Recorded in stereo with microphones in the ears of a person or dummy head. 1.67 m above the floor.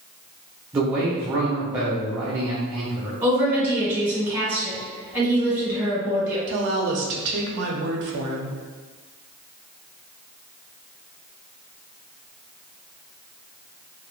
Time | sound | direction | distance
0.7 | a man speaking | 10° right (ahead or behind) | 0.6 m
3.2 | a woman speaking | 15° right (ahead or behind) | 1.4 m
6.5 | a woman speaking | 65° right (ahead or behind) | 0.6 m